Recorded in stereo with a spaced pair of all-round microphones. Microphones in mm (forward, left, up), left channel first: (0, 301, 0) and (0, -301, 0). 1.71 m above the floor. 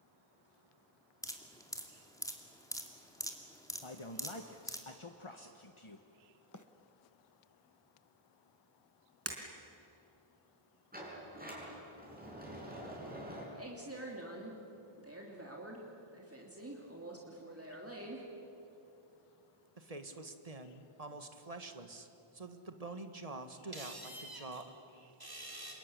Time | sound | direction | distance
1.2 | dripping | 5° left (ahead or behind) | 2.5 m
3.8 | a man speaking | 55° left (ahead or behind) | 1.3 m
6.5 | a bird | 30° left (ahead or behind) | 1.1 m
9.3 | breaking glass | 25° right (ahead or behind) | 4 m
10.9 | a sliding door | 15° right (ahead or behind) | 6 m
13.6 | a woman speaking | 25° right (ahead or behind) | 3 m
19.8 | a man speaking | 80° right | 2.0 m
23.7 | a squeak | 35° right (ahead or behind) | 3.5 m